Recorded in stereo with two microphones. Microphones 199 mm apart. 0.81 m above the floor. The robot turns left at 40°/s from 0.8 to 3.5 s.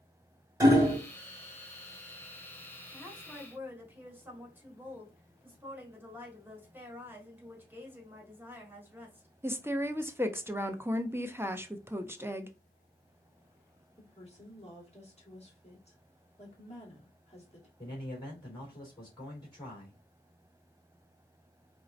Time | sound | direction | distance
0.6 | hammering | 15° right (ahead or behind) | 1.5 m
2.9 | a woman speaking | 15° left (ahead or behind) | 1.8 m
9.4 | a woman speaking | 10° right (ahead or behind) | 0.6 m
14.0 | a woman speaking | 30° left (ahead or behind) | 2 m
17.8 | a man speaking | 25° left (ahead or behind) | 2.5 m